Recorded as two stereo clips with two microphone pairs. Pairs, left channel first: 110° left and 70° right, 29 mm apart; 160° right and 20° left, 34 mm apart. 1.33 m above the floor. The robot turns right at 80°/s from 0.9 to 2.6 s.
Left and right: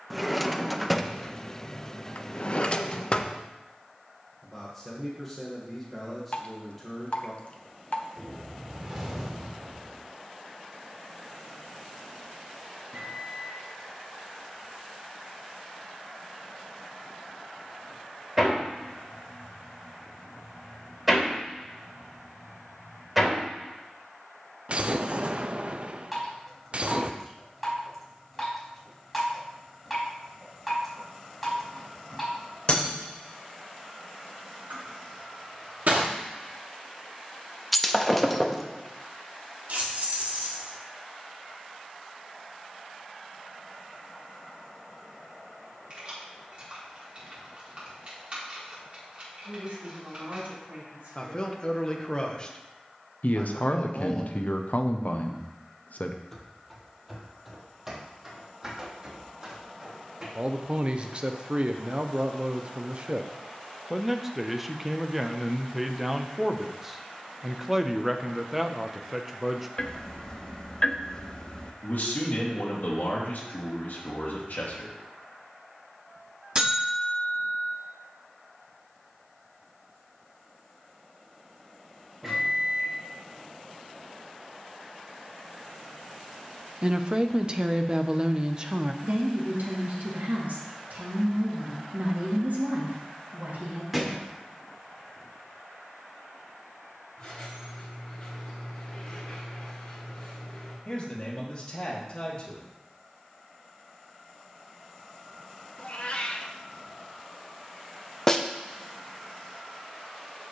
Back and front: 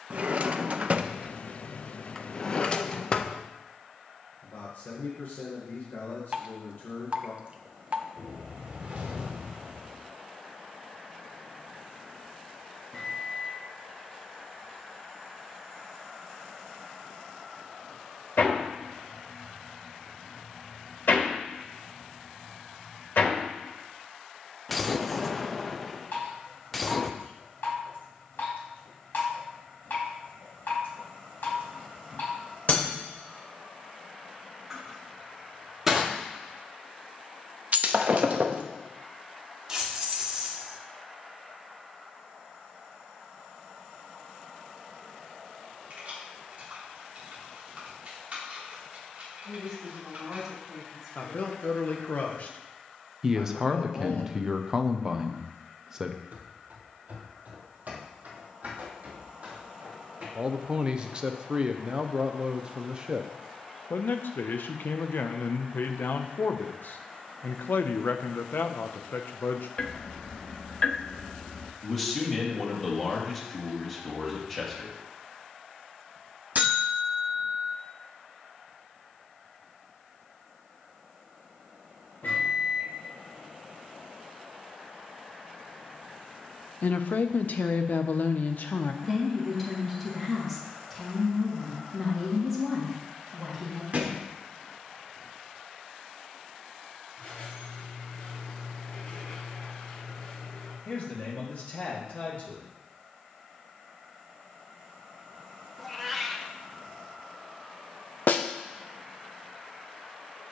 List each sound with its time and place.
0.1 s a drawer: 15° left, 0.5 m; by 3.4 s 150° left, 0.5 m
4.4 s a man speaking: 170° right, 1.5 m
6.3 s dripping: 65° left, 0.7 m
8.2 s a whoosh: 5° right, 1.4 m
12.9 s a microwave: 80° right, 1.7 m
18.4 s hammering: 160° right, 3.5 m
24.7 s an explosion: 65° right, 0.5 m
26.1 s dripping: 165° right, 4 m
32.7 s breaking glass: 160° left, 3 m
34.7 s crushing: 50° right, 3 m
37.7 s breaking glass: 20° left, 0.9 m
39.7 s keys jangling: 45° right, 1.7 m
45.9 s keys jangling: 20° right, 3 m
49.4 s a woman speaking: 55° right, 5 m
51.1 s a man speaking: 170° left, 1.2 m
53.2 s a man speaking: 90° left, 0.8 m
56.3 s running footsteps: 35° left, 2 m; by 60.2 s 15° right, 4.5 m
60.4 s a man speaking: 30° right, 0.8 m
63.9 s a man speaking: 150° right, 0.7 m
69.8 s ticking: 155° left, 0.6 m
71.8 s a man speaking: 120° left, 2 m
76.5 s a buzzer: 15° right, 4.5 m
82.2 s a microwave: 155° right, 2 m
86.8 s a woman speaking: 130° right, 0.6 m
89.0 s a woman speaking: 65° right, 2.5 m
93.9 s a thud: 10° left, 1.4 m
97.2 s a squeak: 165° left, 3 m
100.8 s a man speaking: 165° left, 2.5 m
105.8 s a cat meowing: 110° left, 0.9 m
108.3 s a snare drum: straight behind, 0.7 m